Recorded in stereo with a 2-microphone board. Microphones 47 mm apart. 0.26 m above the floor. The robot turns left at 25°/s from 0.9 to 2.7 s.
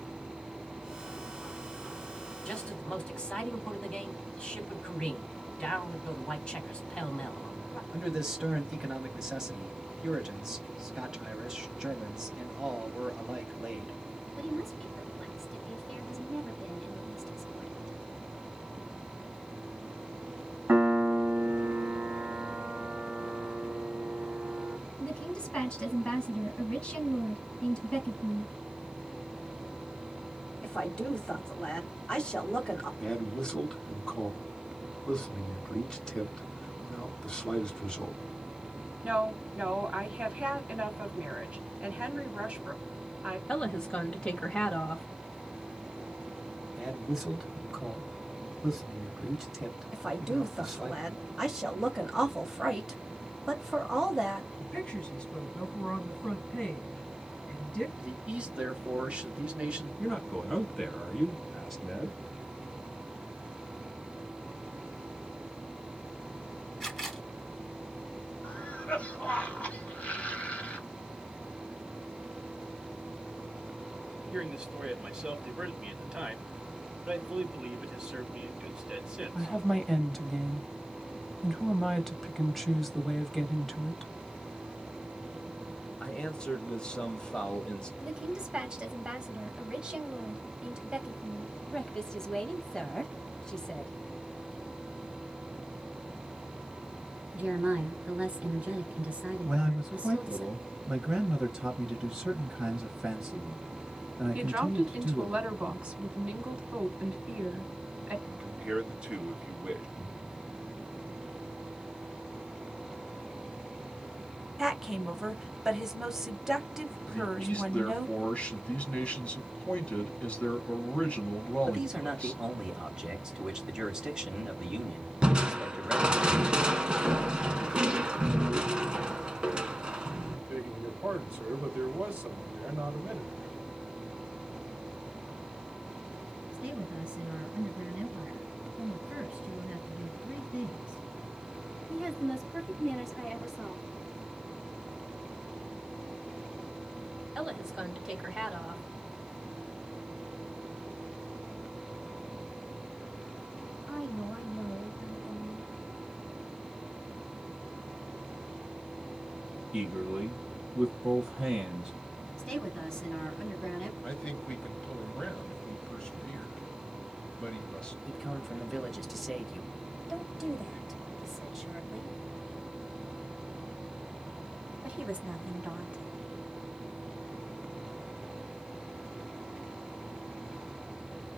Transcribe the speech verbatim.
Just at the most exciting point in the game, the ship would careen. Down would go the white checkers pell-mell. Under this stern economic necessity, Puritans, Scotch-Irish, Germans, and all were alike laid. But he must be perplexed if the affair has never been in the least explained. The king dispatched as ambassador a rich young lord named Becketman. If I do, thought the lad, I shall look it up. The man whistled and called, listening for each attempt without the slightest result. No, no, I have had enough of marriage. And Henry Rushbrook, I... Ella has gone to take her hat off. The man whistled and called, listening for each attempt. If I do, thought the lad, I shall look an awful fright. But for all that... The pictures he spoke of were on the front page. And Dick... The East, therefore, should these nations... You're not going out there, are you? asked Ned. Hearing this story of myself diverted me at the time, but I fully believe it has served me in good stead since. I have my end to gain, and who am I to pick and choose the way of getting to it? I answered with some foul insult. The king dispatched as ambassador a rich young lord named Becketman. Breakfast is waiting, sir, she said. Jeremiah, the less energetic and decided. When I was quite little, my grandmother taught me to do certain kinds of fancy work. And he dropped it into a letterbox with mingled hope and fear. I compare the two if you wish. Pat came over, but his most seductive purrs were no... Therefore, should these nations appointed as their original dwelling. But these are not the only objects to which the jurisdiction of the Union is expected Begging your pardon, sir, but there was someone there not a minute. Stay with us in our underground empire. From the first, you will have to do three things. He has the most perfect manners I ever saw. Ella has gone to take her hat off. I know, I know. Eagerly, with both hands. Stay with us in our underground empire. I think we can pull him around if we persevere. But he must. We've come from the villages to save you. Don't do that, he said sharply. But he was nothing daunted.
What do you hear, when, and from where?
2.5 s a man speaking: 25° left (ahead or behind), 1.8 m
7.9 s a man speaking: 10° right (ahead or behind), 1.3 m
14.4 s a woman speaking: centre (ahead or behind), 1.5 m
20.7 s a piano: 50° right (ahead or behind), 0.7 m
25.0 s a woman speaking: 25° left (ahead or behind), 2 m
30.6 s a woman speaking: 25° left (ahead or behind), 1.4 m
33.0 s a man speaking: 20° left (ahead or behind), 1.5 m
39.0 s a woman speaking: 25° right (ahead or behind), 1.8 m
43.5 s a woman speaking: 20° left (ahead or behind), 0.9 m
46.8 s a man speaking: 5° right (ahead or behind), 1.7 m
49.9 s a woman speaking: 10° right (ahead or behind), 1.0 m
54.6 s a woman speaking: 25° left (ahead or behind), 2 m
58.0 s a man speaking: 25° right (ahead or behind), 1.4 m
60.0 s a man speaking: 5° left (ahead or behind), 1.6 m
66.8 s a camera shutter: 5° left (ahead or behind), 1.9 m
68.4 s a cough: 35° left (ahead or behind), 1.9 m
74.3 s a man speaking: 15° right (ahead or behind), 1.2 m
79.3 s a woman speaking: 5° left (ahead or behind), 1.0 m
86.0 s a man speaking: 25° left (ahead or behind), 0.9 m
88.0 s a woman speaking: 20° right (ahead or behind), 1.5 m
91.7 s a woman speaking: 15° left (ahead or behind), 1.1 m
97.3 s a woman speaking: 30° right (ahead or behind), 1.9 m
99.5 s a man speaking: 10° right (ahead or behind), 1.0 m
104.3 s a woman speaking: 35° right (ahead or behind), 1.3 m
108.3 s a man speaking: 25° right (ahead or behind), 0.9 m
110.0 s a cupboard door: 10° right (ahead or behind), 1.8 m
114.6 s a woman speaking: 10° right (ahead or behind), 1.1 m
117.1 s a man speaking: 30° left (ahead or behind), 1.5 m
121.7 s a man speaking: 15° right (ahead or behind), 1.1 m
125.2 s crushing: 20° right (ahead or behind), 0.7 m
130.5 s a man speaking: 30° right (ahead or behind), 1.3 m
136.5 s a woman speaking: 30° right (ahead or behind), 2 m
141.9 s a woman speaking: 5° right (ahead or behind), 1.5 m
147.3 s a woman speaking: 10° right (ahead or behind), 1.5 m
153.9 s a woman speaking: 5° right (ahead or behind), 1.2 m
159.7 s a man speaking: 15° right (ahead or behind), 1.0 m
162.4 s a woman speaking: 15° left (ahead or behind), 2.0 m
164.0 s a man speaking: 25° left (ahead or behind), 1.1 m
168.1 s a man speaking: centre (ahead or behind), 0.9 m
170.1 s a woman speaking: centre (ahead or behind), 1.4 m
174.8 s a woman speaking: 25° right (ahead or behind), 1.9 m